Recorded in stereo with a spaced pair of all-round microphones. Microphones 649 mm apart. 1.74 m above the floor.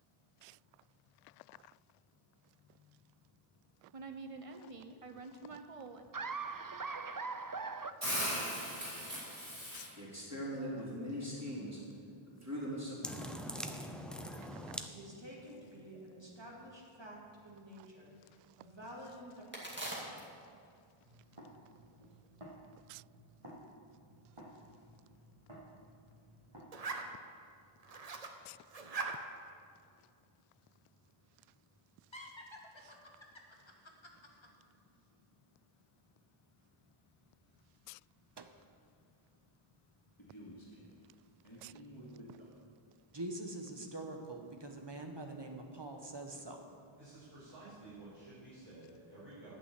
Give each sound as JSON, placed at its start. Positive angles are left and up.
{"t": 3.9, "sound": "a woman speaking", "side_deg": -55, "distance_m": 0.9}
{"t": 6.1, "sound": "laughter", "side_deg": -35, "distance_m": 0.5}
{"t": 8.0, "sound": "a hiss", "side_deg": -60, "distance_m": 5.0}
{"t": 10.0, "sound": "a man speaking", "side_deg": -25, "distance_m": 3.5}
{"t": 13.0, "sound": "dripping", "side_deg": 0, "distance_m": 0.6}
{"t": 14.9, "sound": "a woman speaking", "side_deg": -40, "distance_m": 2.0}
{"t": 19.5, "sound": "a crack", "side_deg": -15, "distance_m": 2.0}
{"t": 21.1, "sound": "footsteps", "side_deg": -50, "distance_m": 3.0}
{"t": 26.7, "sound": "a zipper", "side_deg": -65, "distance_m": 0.9}
{"t": 32.1, "sound": "laughter", "side_deg": 45, "distance_m": 1.6}
{"t": 38.4, "sound": "a microwave", "side_deg": -40, "distance_m": 0.6}
{"t": 40.2, "sound": "a man speaking", "side_deg": 35, "distance_m": 1.9}
{"t": 43.1, "sound": "a woman speaking", "side_deg": -40, "distance_m": 1.1}
{"t": 47.0, "sound": "a man speaking", "side_deg": -45, "distance_m": 5.0}